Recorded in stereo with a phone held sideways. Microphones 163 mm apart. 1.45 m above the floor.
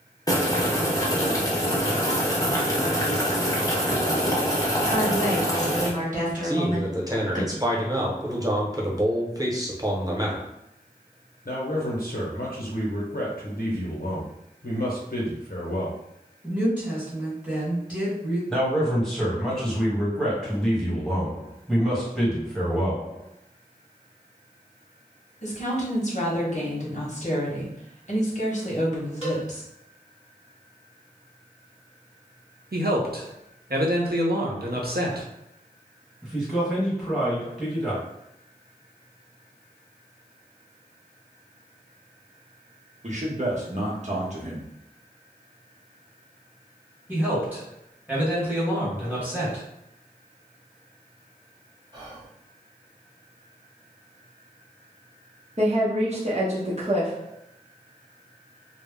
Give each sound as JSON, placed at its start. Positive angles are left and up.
{"t": 0.3, "sound": "boiling", "side_deg": 20, "distance_m": 0.6}
{"t": 4.9, "sound": "a woman speaking", "side_deg": -55, "distance_m": 1.1}
{"t": 6.4, "sound": "a man speaking", "side_deg": -25, "distance_m": 0.7}
{"t": 11.4, "sound": "a man speaking", "side_deg": 65, "distance_m": 0.8}
{"t": 16.4, "sound": "a woman speaking", "side_deg": -10, "distance_m": 1.2}
{"t": 18.5, "sound": "a man speaking", "side_deg": 0, "distance_m": 1.3}
{"t": 25.4, "sound": "a woman speaking", "side_deg": 50, "distance_m": 0.9}
{"t": 29.2, "sound": "a cowbell", "side_deg": 35, "distance_m": 1.3}
{"t": 32.7, "sound": "a man speaking", "side_deg": -80, "distance_m": 0.6}
{"t": 36.2, "sound": "a man speaking", "side_deg": -5, "distance_m": 1.3}
{"t": 43.0, "sound": "a man speaking", "side_deg": -50, "distance_m": 0.8}
{"t": 47.1, "sound": "a man speaking", "side_deg": -10, "distance_m": 1.1}
{"t": 51.9, "sound": "whispering", "side_deg": -25, "distance_m": 1.0}
{"t": 55.6, "sound": "a woman speaking", "side_deg": -45, "distance_m": 0.7}